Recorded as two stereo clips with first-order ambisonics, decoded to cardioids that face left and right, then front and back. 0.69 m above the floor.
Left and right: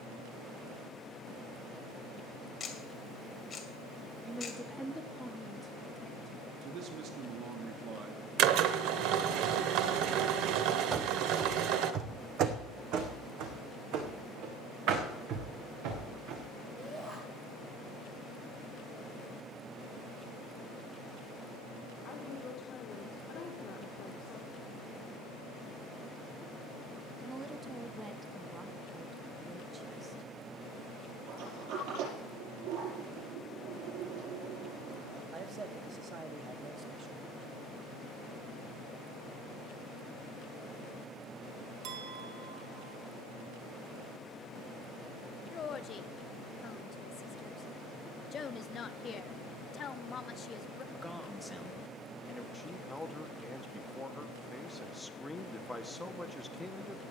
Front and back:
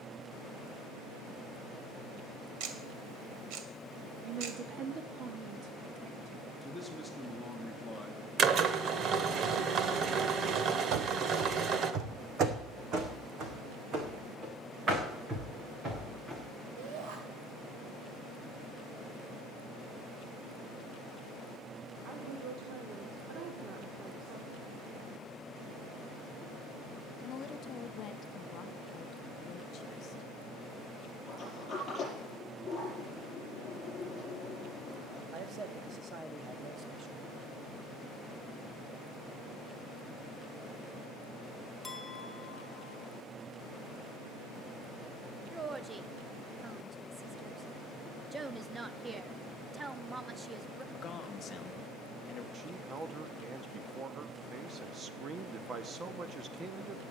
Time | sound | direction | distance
2.6 | ticking | 160° left | 2.0 m
4.2 | a woman speaking | 175° right | 1.3 m
6.6 | a man speaking | 80° right | 1.1 m
8.4 | a drill | 125° right | 1.0 m
10.9 | running footsteps | 160° right | 1.5 m
16.8 | a shout | 170° right | 2.5 m
22.1 | a woman speaking | 135° left | 1.4 m
27.2 | a woman speaking | 20° right | 0.6 m
31.3 | a sliding door | 80° right | 8 m
35.3 | a man speaking | 135° right | 1.0 m
41.8 | a clink | 85° right | 2 m
45.5 | a woman speaking | 115° left | 0.5 m
50.9 | a man speaking | 5° left | 0.7 m
52.5 | a man speaking | 170° left | 0.7 m